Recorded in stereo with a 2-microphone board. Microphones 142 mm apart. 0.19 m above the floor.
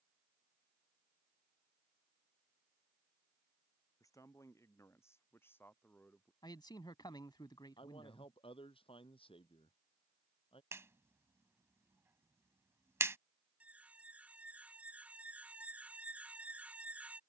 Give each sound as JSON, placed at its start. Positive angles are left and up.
{"t": 4.0, "sound": "a man speaking", "side_deg": 25}
{"t": 6.4, "sound": "a man speaking", "side_deg": 30}
{"t": 7.8, "sound": "a man speaking", "side_deg": 40}
{"t": 10.7, "sound": "a clap", "side_deg": -20}
{"t": 13.6, "sound": "an alarm", "side_deg": -10}